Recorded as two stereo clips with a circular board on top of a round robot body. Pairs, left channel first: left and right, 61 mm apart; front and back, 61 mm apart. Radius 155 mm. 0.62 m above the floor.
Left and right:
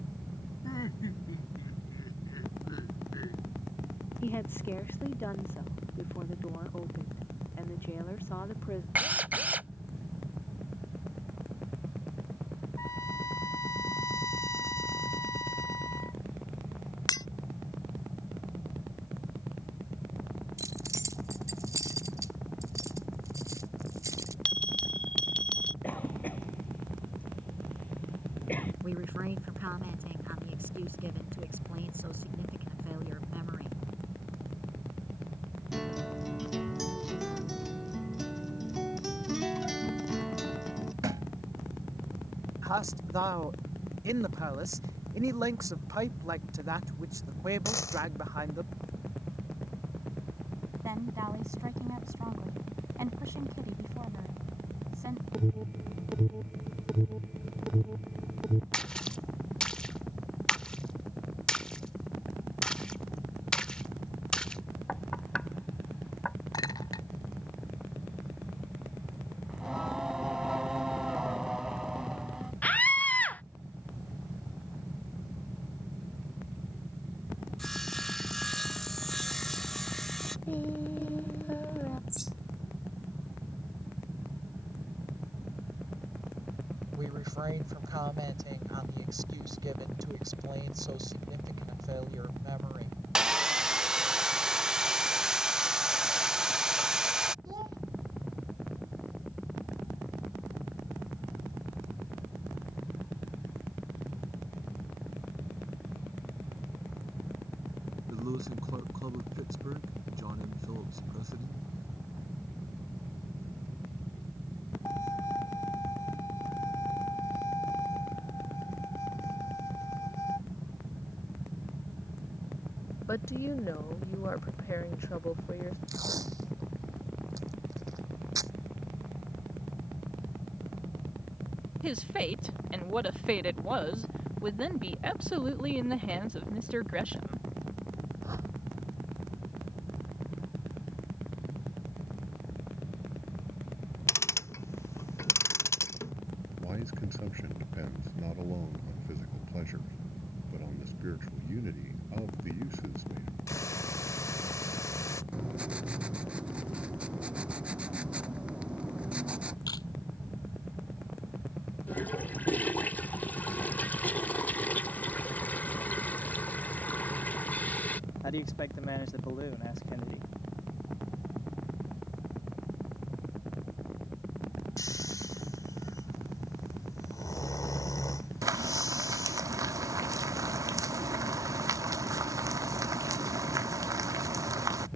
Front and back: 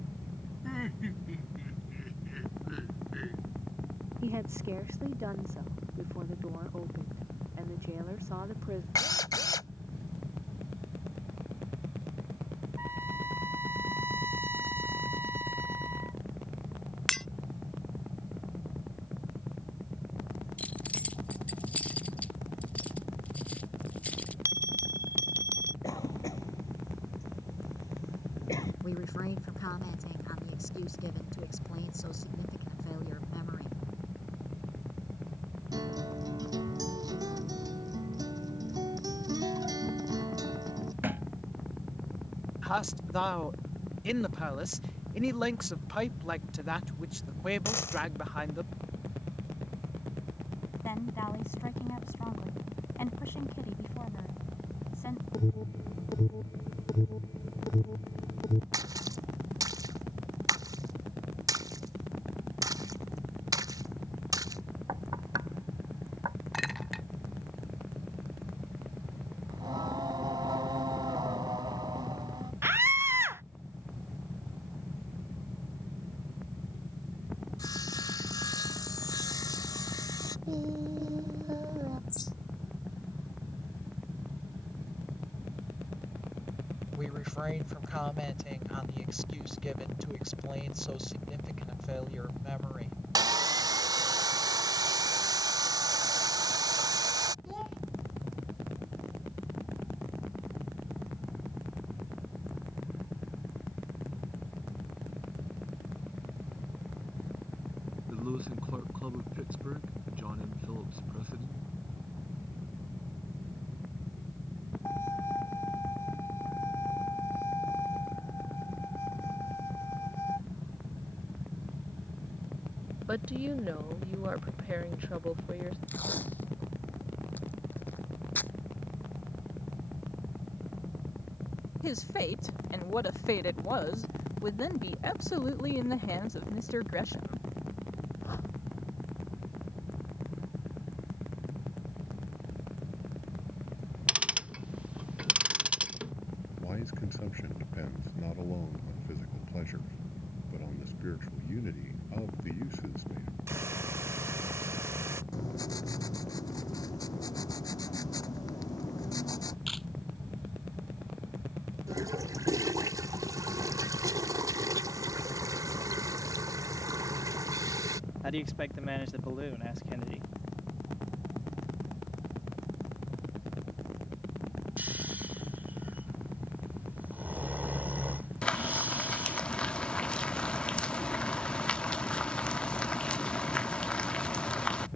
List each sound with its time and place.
0.6 s laughter: 80° left; by 3.4 s 90° left
4.2 s a woman speaking: 140° left
8.9 s a drill: 25° right
12.8 s a trumpet: 125° left
17.1 s breaking glass: 85° left
20.6 s keys jangling: 65° right
24.4 s a bell: 160° left
25.8 s a cough: 25° left
28.8 s a woman speaking: 35° right
35.7 s a guitar: 175° right
41.0 s a thud: 120° right
42.6 s a man speaking: 95° right
47.6 s a dropped coin: 50° left
50.8 s a woman speaking: 50° right
55.3 s an alarm: 15° right
58.7 s a splash: 165° left
64.9 s knocking: 165° left
66.5 s a clink: 90° left
69.5 s singing: 170° right
72.6 s a scream: 145° left
77.6 s sawing: 5° left
80.5 s singing: 155° left
82.1 s a bird: 5° right
87.0 s a woman speaking: 100° right
93.2 s sawing: 170° right
97.5 s a child speaking: 95° right
108.1 s a man speaking: 110° right
114.8 s a violin: 50° left
123.1 s a woman speaking: 115° left
125.9 s tape being pulled: 65° right
131.8 s a woman speaking: 20° right
138.2 s a whoosh: 50° right
144.1 s ticking: 115° left
146.6 s a man speaking: 50° right
153.5 s a hiss: 130° left
155.3 s writing: 20° right
159.7 s a camera shutter: 85° left
161.9 s a toilet flushing: 155° left
168.2 s a man speaking: 90° left
174.8 s snoring: 115° left
178.4 s frying: 70° right